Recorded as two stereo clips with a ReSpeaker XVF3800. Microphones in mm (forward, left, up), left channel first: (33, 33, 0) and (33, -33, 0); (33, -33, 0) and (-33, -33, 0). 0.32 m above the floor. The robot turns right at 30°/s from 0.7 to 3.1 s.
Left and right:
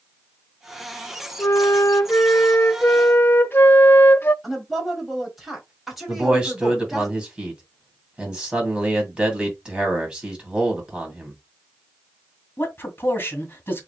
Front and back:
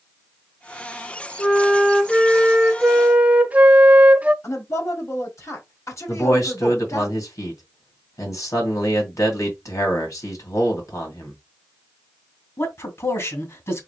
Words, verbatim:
An abominable attack The utterly boy stood unprovoked. upon his feet, and suddenly a deadly terror seized hold upon him. What proportion does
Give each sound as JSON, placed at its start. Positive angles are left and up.
{"t": 1.4, "sound": "a flute", "azimuth_deg": 75, "distance_m": 0.6}
{"t": 4.4, "sound": "a woman speaking", "azimuth_deg": -5, "distance_m": 1.9}
{"t": 6.1, "sound": "a man speaking", "azimuth_deg": -20, "distance_m": 2.0}
{"t": 12.6, "sound": "a man speaking", "azimuth_deg": 30, "distance_m": 2.0}